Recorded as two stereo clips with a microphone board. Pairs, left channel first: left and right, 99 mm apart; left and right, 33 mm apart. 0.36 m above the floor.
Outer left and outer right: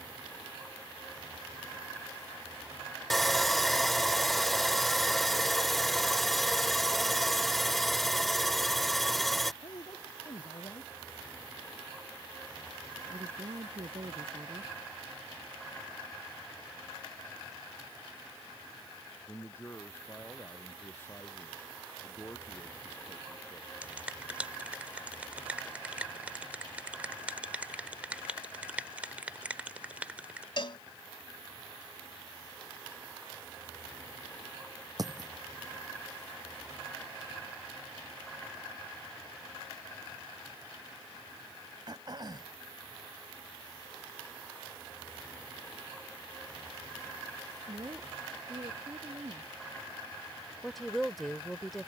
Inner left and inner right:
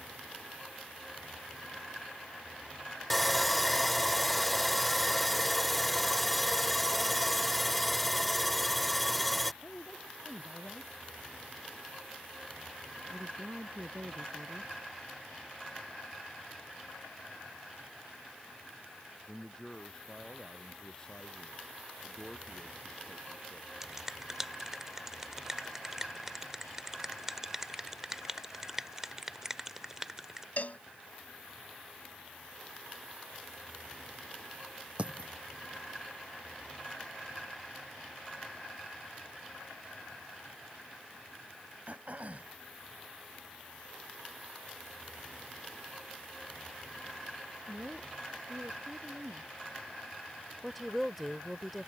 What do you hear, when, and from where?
3.1 s sawing: centre (ahead or behind)
9.6 s a man speaking: 50° left (ahead or behind)
13.1 s a woman speaking: 70° right (ahead or behind)
19.3 s a man speaking: 25° left (ahead or behind)
23.8 s a finger snap: 15° right (ahead or behind)
30.6 s a cowbell: 55° left (ahead or behind)
35.0 s a dropped coin: 40° right (ahead or behind)
41.9 s throat clearing: 50° right (ahead or behind)
47.7 s a woman speaking: 55° right (ahead or behind)
50.6 s a woman speaking: centre (ahead or behind)